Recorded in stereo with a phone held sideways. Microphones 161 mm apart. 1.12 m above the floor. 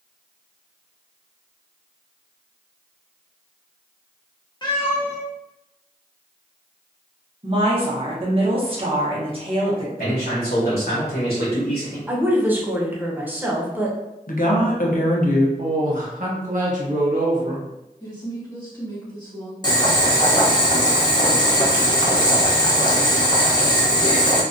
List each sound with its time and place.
4.6 s a cat meowing: 30° left (ahead or behind), 0.7 m
7.4 s a woman speaking: 35° right (ahead or behind), 0.8 m
10.0 s a man speaking: 75° left (ahead or behind), 0.9 m
12.1 s a woman speaking: 10° right (ahead or behind), 0.6 m
14.3 s a woman speaking: 65° left (ahead or behind), 0.6 m
15.6 s a man speaking: 60° right (ahead or behind), 0.9 m
18.0 s a woman speaking: 30° left (ahead or behind), 1.3 m
19.6 s boiling: 30° left (ahead or behind), 0.6 m